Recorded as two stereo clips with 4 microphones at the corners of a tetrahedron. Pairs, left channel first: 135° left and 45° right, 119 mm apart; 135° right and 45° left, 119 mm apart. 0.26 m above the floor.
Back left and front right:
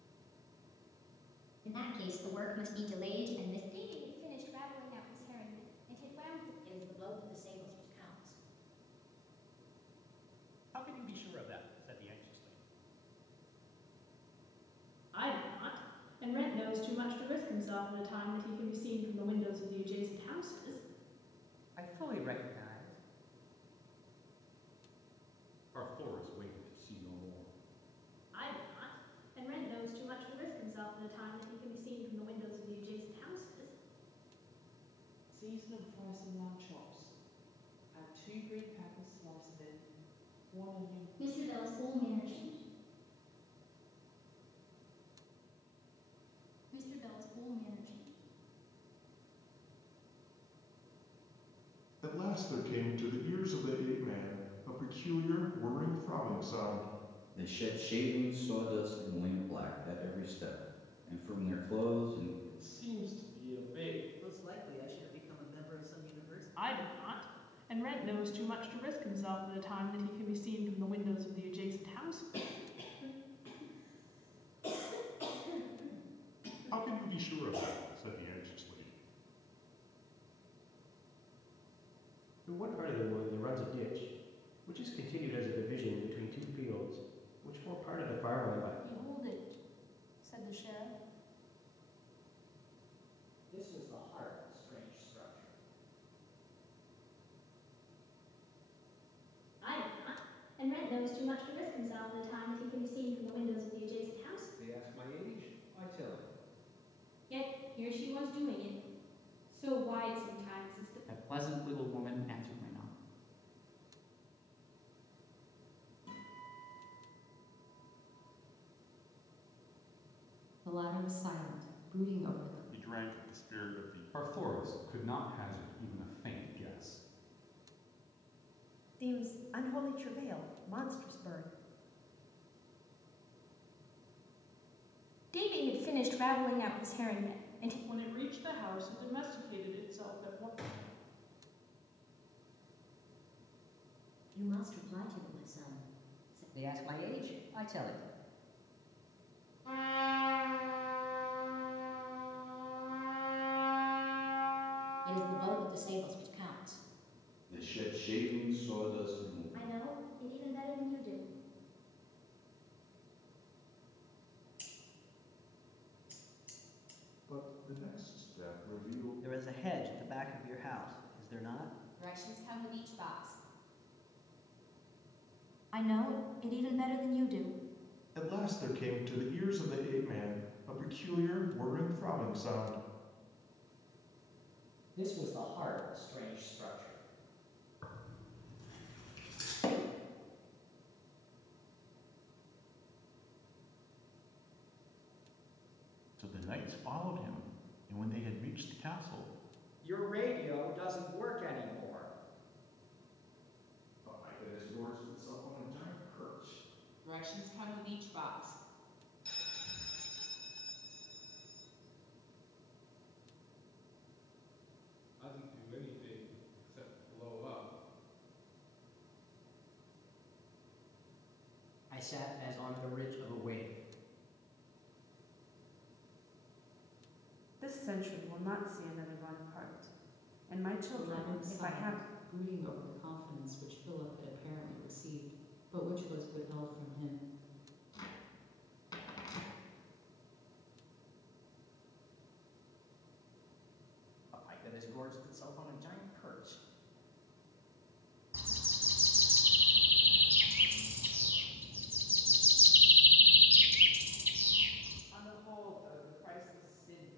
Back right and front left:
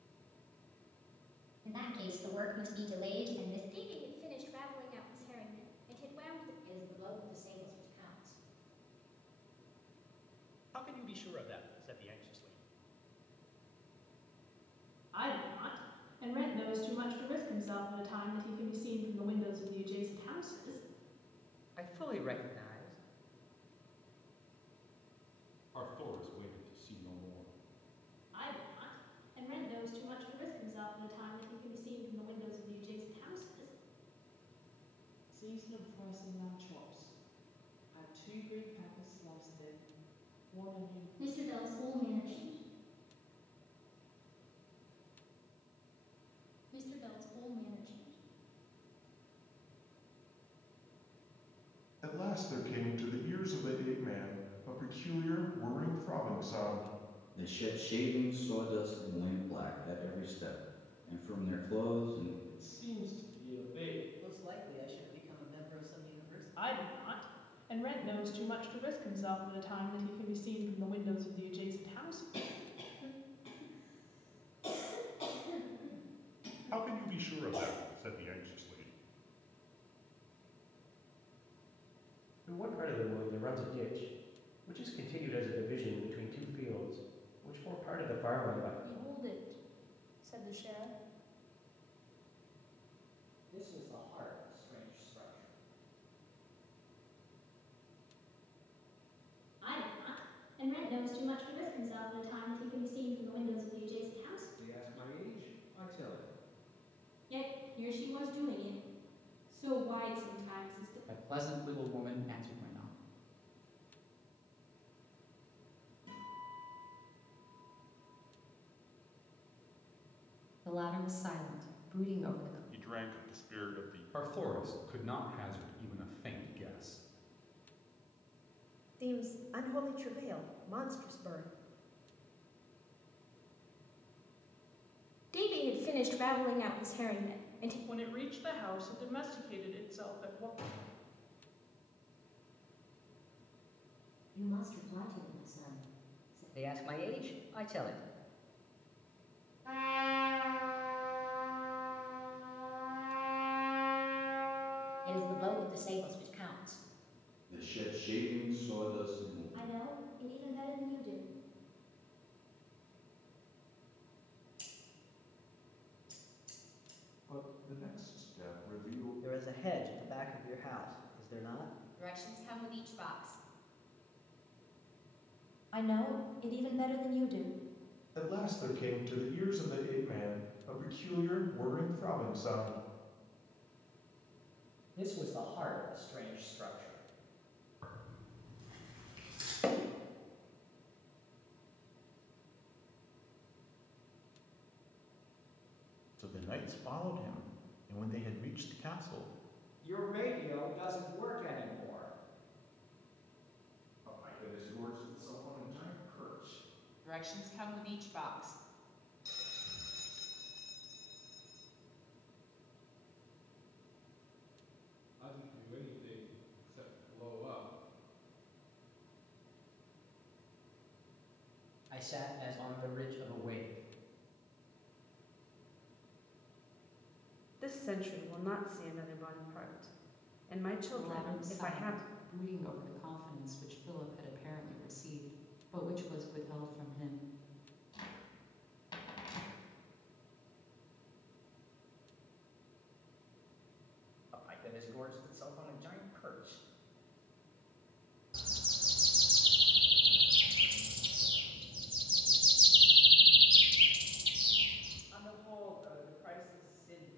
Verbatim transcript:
In that case, the work must be delayed and this- Keating had finished raveling out his herring net and had wound the- It is the blow with the sails which counts. How can you be sure of that? Said the anxious lady. I do not. And Rent knows too much to risk himself at a time that he can be seen from the windows of the adjacent houses. I fully recognize. Arthur is waiting to see no more. I do not. And Rent knows too much to risk himself at a time that he can be seen from the windows of the adjacent houses. Season of pricing lamb chops. Add two green peppers sliced thin, one onion. Mister Bell's all mentioned. Mister Bell's all mentioned. At last there came to the ears of the ape man a peculiar, whirring, throbbing sound. They shed shavings, sawdust, and lamp black at every step, and from their clothes and... It seems to be a bait. Most likely I should have become a member of some university. I do not. And Rent knows too much to risk himself at a time that he can be seen from the windows of the adjacent houses. How can you be sure of that? Said the anxious lady. In one part of the wood there runs a ditch, which is continued as a division between two fields, which form part of the farmland by... Behold it, said the sheriff. This was the heart of the strange structure. I do not. And Rent knows too much to risk himself at a time that he can be seen from the windows of the adjacent house. They ask my age, I tell him. Yet here she was doing it. So wide sometimes is the... A pleasant little woman answered my knock. The latter was silent, brooding over the... He drank of the spirit of the... Arthurus could not hazard even a faint guess. Seems unholy travail, monstrous birth. Davy had finished raveling out his herring net, and when it reached the house, it domesticated itself at once. You must reply to them, my son. They ask my age, I tell him. It is the blow with the sables which counts. They shed shavings, sawdust, and more. I know, and even better than you do. But the next step revealed... There is a hedge at the back of your house, is there not? Directions come with each box. I know it even better than you do. At last there came to the ears of the ape man a peculiar, whirring, throbbing sound. This was the heart of the strange structure. So the knights followed him, and when they had reached the castle... Your radio doesn't work anymore. Oh my goodness, it works itself on a giant perch. Directions come with each box. I didn't do anything except blow up. I sat as on the ridge of a wave. This century will not see another Bonaparte. And my children, the latter was if silent, I have... brooding over the confidence which Philip had apparently received, but which was withheld from him. Oh my goodness, it gorged itself on a giant perch. On the whole, though, the priceless city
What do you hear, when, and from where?
1.6 s a woman speaking: 90° left, 2.5 m; by 3.6 s straight ahead, 2 m
3.7 s a woman speaking: 30° right, 1.0 m
6.6 s a woman speaking: 50° left, 4 m
10.7 s a man speaking: 65° right, 1.0 m
15.1 s a woman speaking: straight ahead, 2.5 m
21.8 s a man speaking: 50° right, 1.1 m
25.7 s a man speaking: 155° right, 2 m
28.3 s a woman speaking: 25° left, 2.5 m
35.3 s a woman speaking: 155° right, 4 m
41.2 s a woman speaking: 90° left, 2.5 m
46.7 s a woman speaking: 170° right, 2.0 m
52.0 s a man speaking: 175° left, 2.5 m
57.4 s a man speaking: 155° right, 4 m
62.5 s a man speaking: 125° right, 3.5 m
64.2 s a man speaking: 70° left, 2 m
66.6 s a woman speaking: 120° right, 1.3 m
72.3 s a cough: 155° right, 3 m
76.7 s a man speaking: 110° left, 1.3 m
82.5 s a man speaking: straight behind, 1.4 m
88.8 s a woman speaking: 90° left, 1.2 m
93.5 s a man speaking: 55° left, 2.5 m
99.6 s a woman speaking: 75° left, 4 m
104.6 s a man speaking: 120° right, 4 m
107.3 s a woman speaking: 30° left, 3.5 m
111.1 s a man speaking: 70° left, 1.6 m
116.1 s a guitar: 90° left, 3.5 m
120.7 s a woman speaking: 40° right, 1.7 m
122.7 s a man speaking: 120° left, 1.0 m
124.1 s a man speaking: 140° left, 1.6 m
129.0 s a woman speaking: 85° left, 1.0 m
135.3 s a woman speaking: straight behind, 1.0 m
137.9 s a woman speaking: 50° right, 1.4 m
140.6 s a gunshot: 135° right, 1.4 m
144.3 s a woman speaking: 130° right, 3.5 m
146.6 s a man speaking: 60° right, 1.1 m
149.7 s a trumpet: 110° left, 2 m
155.1 s a woman speaking: 60° right, 1.3 m
157.5 s a man speaking: 70° left, 4.5 m
159.5 s a woman speaking: 70° left, 3.5 m
164.6 s scissors: 25° left, 1.9 m
167.3 s a man speaking: 175° left, 2.5 m
169.2 s a man speaking: 135° right, 1.0 m
172.0 s a woman speaking: 55° right, 1.6 m
175.7 s a woman speaking: 125° right, 1.3 m
178.2 s a man speaking: 135° right, 1.5 m
185.0 s a man speaking: 15° right, 1.7 m
187.8 s tearing paper: 85° left, 2.5 m
189.6 s hammering: 110° left, 1.3 m
196.2 s a man speaking: 100° right, 1.0 m
199.8 s a man speaking: 140° right, 3 m
204.1 s a man speaking: 85° left, 3 m
207.0 s a woman speaking: 40° right, 2 m
209.2 s a bell: 60° left, 0.7 m
215.2 s a man speaking: 55° left, 3.5 m
221.9 s a man speaking: 80° left, 1.7 m
227.6 s a woman speaking: 60° right, 1.0 m
231.0 s a woman speaking: 45° right, 2.5 m
237.9 s a cupboard door: 175° right, 1.1 m
244.3 s a man speaking: 110° left, 1.4 m
248.3 s a bird: 20° left, 0.7 m
255.1 s a woman speaking: 165° left, 1.6 m